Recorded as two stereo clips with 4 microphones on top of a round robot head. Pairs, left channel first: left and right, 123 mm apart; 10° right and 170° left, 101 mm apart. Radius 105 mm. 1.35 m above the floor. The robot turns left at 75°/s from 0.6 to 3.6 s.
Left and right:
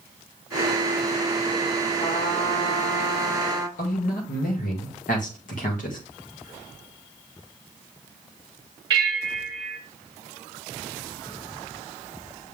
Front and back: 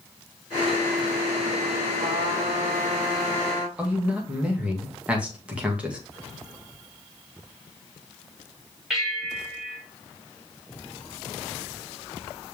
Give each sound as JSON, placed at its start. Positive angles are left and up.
{"t": 2.0, "sound": "a trumpet", "azimuth_deg": 160, "distance_m": 3.0}
{"t": 3.8, "sound": "a man speaking", "azimuth_deg": 95, "distance_m": 2.0}
{"t": 8.9, "sound": "a bell", "azimuth_deg": -100, "distance_m": 1.1}